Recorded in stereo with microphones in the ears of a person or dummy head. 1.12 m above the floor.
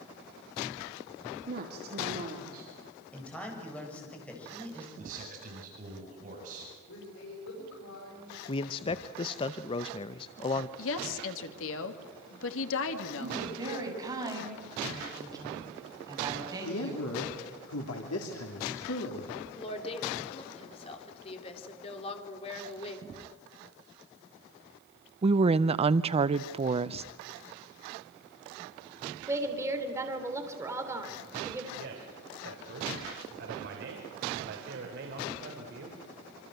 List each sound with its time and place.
1.5 s a woman speaking: 55° right (ahead or behind), 2.5 m; by 2.7 s 50° right (ahead or behind), 4.5 m
3.1 s a man speaking: 5° left (ahead or behind), 6.5 m
5.0 s a man speaking: 45° right (ahead or behind), 8 m
6.9 s a man speaking: 70° left (ahead or behind), 7 m
8.5 s a man speaking: 30° left (ahead or behind), 0.7 m
10.8 s a woman speaking: 70° left (ahead or behind), 2.5 m
13.2 s a woman speaking: 20° right (ahead or behind), 8 m
16.6 s a man speaking: 80° left, 3 m
19.5 s a woman speaking: 35° left (ahead or behind), 3.5 m
25.2 s a woman speaking: 30° right (ahead or behind), 0.6 m
29.3 s a woman speaking: 15° right (ahead or behind), 3.5 m
31.8 s a man speaking: 65° right (ahead or behind), 4 m